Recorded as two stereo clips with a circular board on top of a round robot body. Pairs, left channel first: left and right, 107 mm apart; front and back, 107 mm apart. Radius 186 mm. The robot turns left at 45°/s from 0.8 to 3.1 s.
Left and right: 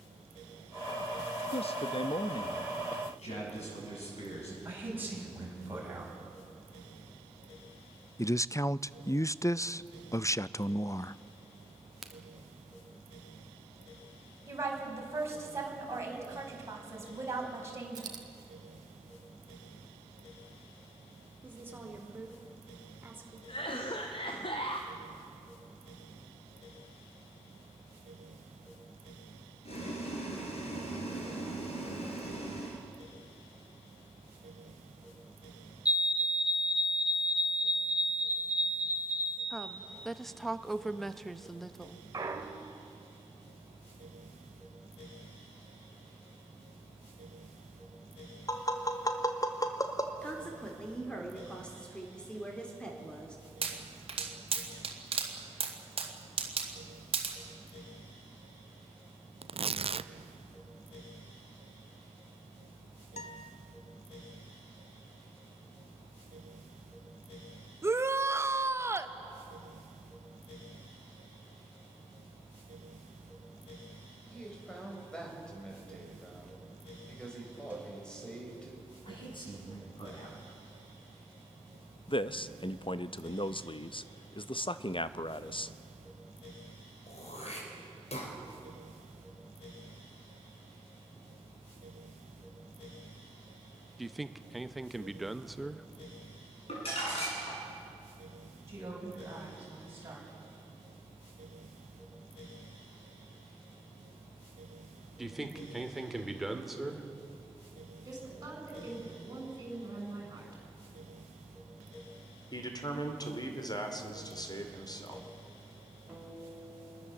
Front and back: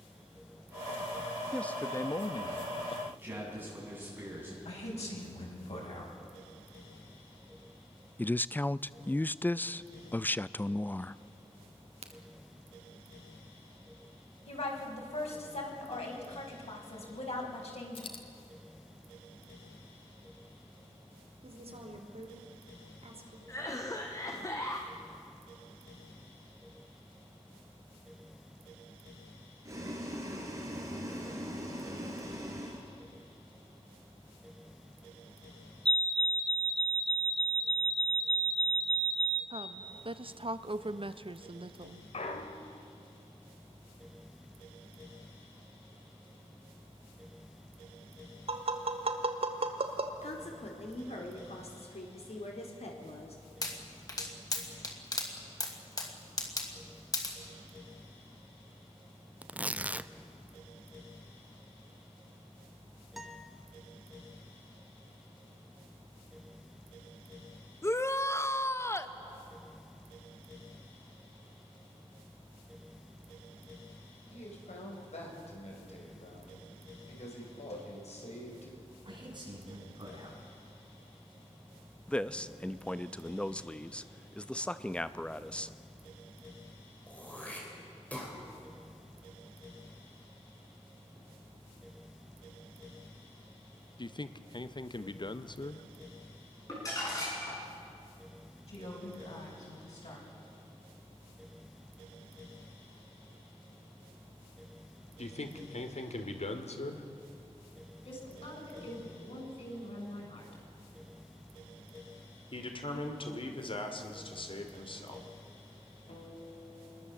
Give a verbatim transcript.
Yesterday morning. Jabbed us with their spears. I hate seeing women put out. It is Count Eustace of Chateau Noir. You rifled the first seven or eight cartridge boxes without much danger. Is this all your proof? Ask me. Come, let us talk over matters a little. Consequently, he hurried across the street to see where his pet was. This, and he pointed to the nose leaves, is the sucking apparatus. Do you think anything can be done, sir? Do you open your eyes when I start? Do you think anything can be done, sir? Just the thought of it gives me one feeling around my heart. He determined to leave his asses to save himself.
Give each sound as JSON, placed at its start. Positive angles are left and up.
{"t": 1.5, "sound": "a man speaking", "azimuth_deg": 85, "distance_m": 1.0}
{"t": 3.0, "sound": "a man speaking", "azimuth_deg": 110, "distance_m": 7.5}
{"t": 4.7, "sound": "a man speaking", "azimuth_deg": -20, "distance_m": 6.0}
{"t": 8.2, "sound": "a man speaking", "azimuth_deg": 60, "distance_m": 0.6}
{"t": 12.0, "sound": "a crack", "azimuth_deg": 180, "distance_m": 1.7}
{"t": 14.5, "sound": "a woman speaking", "azimuth_deg": -25, "distance_m": 4.5}
{"t": 17.9, "sound": "a dropped coin", "azimuth_deg": -40, "distance_m": 1.5}
{"t": 21.4, "sound": "a woman speaking", "azimuth_deg": -160, "distance_m": 3.5}
{"t": 23.5, "sound": "a cough", "azimuth_deg": 60, "distance_m": 1.7}
{"t": 29.6, "sound": "boiling", "azimuth_deg": 120, "distance_m": 3.5}
{"t": 35.9, "sound": "a fire alarm", "azimuth_deg": 80, "distance_m": 2.5}
{"t": 39.5, "sound": "a woman speaking", "azimuth_deg": 175, "distance_m": 1.0}
{"t": 42.1, "sound": "a clunk", "azimuth_deg": -30, "distance_m": 1.3}
{"t": 48.5, "sound": "tapping", "azimuth_deg": 150, "distance_m": 1.2}
{"t": 50.2, "sound": "a woman speaking", "azimuth_deg": 10, "distance_m": 3.0}
{"t": 53.6, "sound": "a pop", "azimuth_deg": -55, "distance_m": 2.5}
{"t": 59.4, "sound": "tearing paper", "azimuth_deg": -105, "distance_m": 0.7}
{"t": 63.2, "sound": "a guitar", "azimuth_deg": 90, "distance_m": 1.1}
{"t": 67.8, "sound": "a shout", "azimuth_deg": -45, "distance_m": 1.2}
{"t": 74.3, "sound": "a man speaking", "azimuth_deg": 5, "distance_m": 5.5}
{"t": 77.7, "sound": "a cowbell", "azimuth_deg": -15, "distance_m": 3.5}
{"t": 79.0, "sound": "a man speaking", "azimuth_deg": 135, "distance_m": 7.0}
{"t": 82.1, "sound": "a man speaking", "azimuth_deg": 80, "distance_m": 0.9}
{"t": 87.1, "sound": "throat clearing", "azimuth_deg": 75, "distance_m": 4.5}
{"t": 94.0, "sound": "a man speaking", "azimuth_deg": 0, "distance_m": 1.0}
{"t": 96.7, "sound": "crumpling", "azimuth_deg": 60, "distance_m": 7.0}
{"t": 98.7, "sound": "a woman speaking", "azimuth_deg": -25, "distance_m": 5.5}
{"t": 105.2, "sound": "a man speaking", "azimuth_deg": -5, "distance_m": 2.0}
{"t": 108.0, "sound": "a woman speaking", "azimuth_deg": -30, "distance_m": 7.0}
{"t": 112.5, "sound": "a man speaking", "azimuth_deg": 35, "distance_m": 2.5}
{"t": 116.1, "sound": "a guitar", "azimuth_deg": -5, "distance_m": 5.0}